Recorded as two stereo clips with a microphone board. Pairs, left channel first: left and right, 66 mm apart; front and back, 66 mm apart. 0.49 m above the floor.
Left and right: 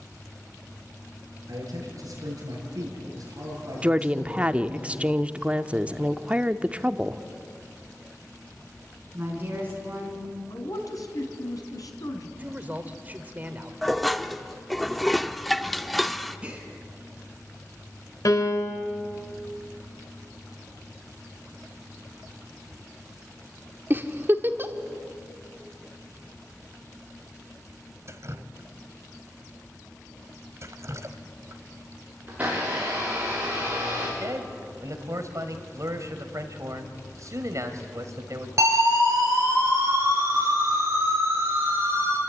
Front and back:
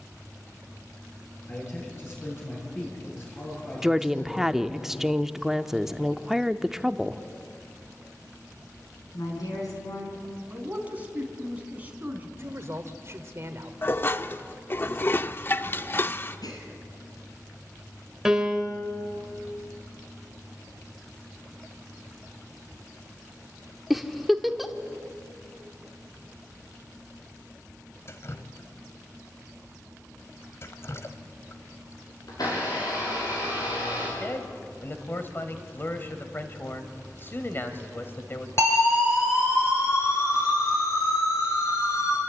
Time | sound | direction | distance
1.5 | a man speaking | 55° right | 9 m
3.8 | a woman speaking | 105° right | 0.7 m
9.1 | a woman speaking | 30° right | 6.5 m
10.5 | a man speaking | 115° left | 4 m
12.4 | a man speaking | 145° right | 2.0 m
13.8 | dishes clattering | straight ahead | 0.6 m
16.4 | a gasp | 15° right | 3.5 m
18.2 | a piano | 100° left | 2.0 m
23.9 | a giggle | 95° right | 1.2 m
28.1 | dripping | 50° right | 1.6 m
32.3 | a blender | 20° right | 10 m
34.2 | a man speaking | 55° right | 2.5 m
38.6 | a siren | 50° right | 8.5 m